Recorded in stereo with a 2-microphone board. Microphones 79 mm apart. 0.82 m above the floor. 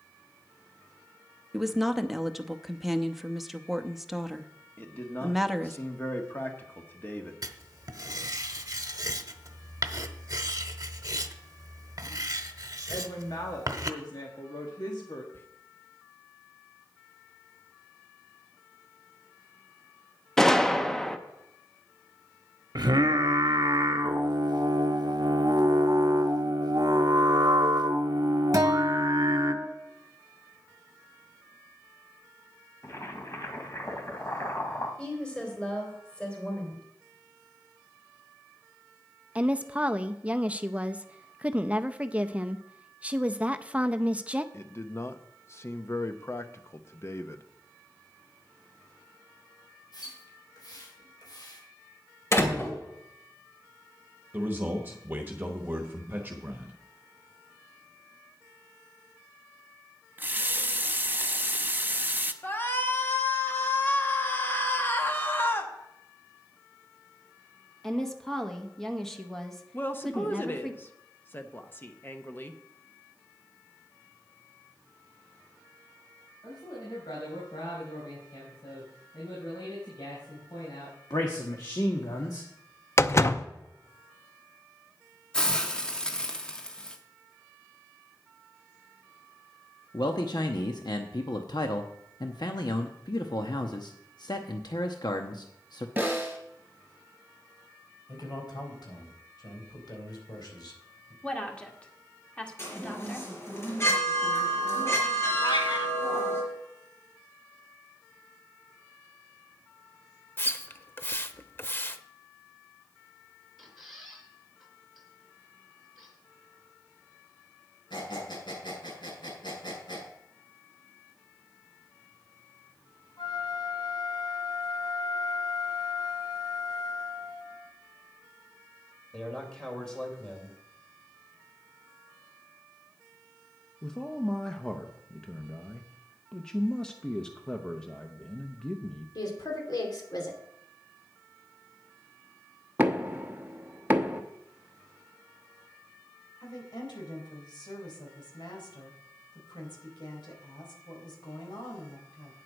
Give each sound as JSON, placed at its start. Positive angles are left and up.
{"t": 1.5, "sound": "a woman speaking", "side_deg": -5, "distance_m": 0.8}
{"t": 4.8, "sound": "a man speaking", "side_deg": 25, "distance_m": 1.5}
{"t": 7.4, "sound": "writing", "side_deg": -55, "distance_m": 0.9}
{"t": 12.9, "sound": "a woman speaking", "side_deg": 65, "distance_m": 1.5}
{"t": 15.3, "sound": "whispering", "side_deg": 30, "distance_m": 0.6}
{"t": 20.4, "sound": "a gunshot", "side_deg": 5, "distance_m": 0.7}
{"t": 22.8, "sound": "singing", "side_deg": -65, "distance_m": 0.8}
{"t": 28.5, "sound": "a guitar", "side_deg": -50, "distance_m": 1.2}
{"t": 32.8, "sound": "boiling", "side_deg": 35, "distance_m": 1.8}
{"t": 35.0, "sound": "a woman speaking", "side_deg": 10, "distance_m": 3.0}
{"t": 39.4, "sound": "a woman speaking", "side_deg": -15, "distance_m": 0.5}
{"t": 44.5, "sound": "a man speaking", "side_deg": 35, "distance_m": 0.7}
{"t": 49.9, "sound": "a splash", "side_deg": 65, "distance_m": 4.0}
{"t": 52.3, "sound": "a door slam", "side_deg": 35, "distance_m": 2.5}
{"t": 54.3, "sound": "a man speaking", "side_deg": -25, "distance_m": 1.2}
{"t": 60.2, "sound": "a running tap", "side_deg": -25, "distance_m": 0.5}
{"t": 62.4, "sound": "a shout", "side_deg": 30, "distance_m": 1.4}
{"t": 67.8, "sound": "a woman speaking", "side_deg": 5, "distance_m": 1.1}
{"t": 69.7, "sound": "a woman speaking", "side_deg": 30, "distance_m": 0.9}
{"t": 76.4, "sound": "a man speaking", "side_deg": 75, "distance_m": 4.5}
{"t": 81.1, "sound": "a man speaking", "side_deg": 55, "distance_m": 1.3}
{"t": 83.0, "sound": "a door slam", "side_deg": 35, "distance_m": 0.6}
{"t": 85.3, "sound": "a hiss", "side_deg": 15, "distance_m": 1.5}
{"t": 89.9, "sound": "a man speaking", "side_deg": 65, "distance_m": 0.9}
{"t": 96.0, "sound": "a snare drum", "side_deg": -20, "distance_m": 3.0}
{"t": 98.1, "sound": "a man speaking", "side_deg": 65, "distance_m": 3.5}
{"t": 101.2, "sound": "a woman speaking", "side_deg": 15, "distance_m": 1.8}
{"t": 102.6, "sound": "a chime", "side_deg": 35, "distance_m": 4.0}
{"t": 105.4, "sound": "a cat meowing", "side_deg": 90, "distance_m": 0.7}
{"t": 110.4, "sound": "a splash", "side_deg": 30, "distance_m": 0.6}
{"t": 113.6, "sound": "a squeak", "side_deg": 0, "distance_m": 4.0}
{"t": 117.9, "sound": "a squeak", "side_deg": 85, "distance_m": 7.0}
{"t": 123.2, "sound": "a flute", "side_deg": 75, "distance_m": 3.0}
{"t": 129.1, "sound": "a man speaking", "side_deg": 10, "distance_m": 3.0}
{"t": 133.8, "sound": "a man speaking", "side_deg": 10, "distance_m": 0.8}
{"t": 139.2, "sound": "a woman speaking", "side_deg": 65, "distance_m": 3.0}
{"t": 142.8, "sound": "knocking", "side_deg": -25, "distance_m": 1.0}
{"t": 146.4, "sound": "a woman speaking", "side_deg": 80, "distance_m": 4.0}